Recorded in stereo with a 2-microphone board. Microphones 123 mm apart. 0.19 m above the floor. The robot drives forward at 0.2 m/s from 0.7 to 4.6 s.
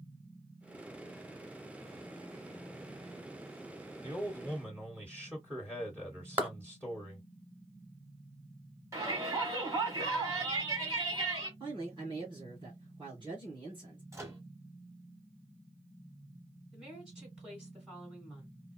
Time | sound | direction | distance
4.0 | a man speaking | 15° right (ahead or behind) | 2 m
6.4 | a clap | 15° right (ahead or behind) | 0.8 m
8.9 | a shout | 25° right (ahead or behind) | 1.5 m
11.6 | a man speaking | 35° right (ahead or behind) | 2 m
14.1 | a microwave | 25° right (ahead or behind) | 0.8 m
16.7 | a woman speaking | 5° right (ahead or behind) | 2.5 m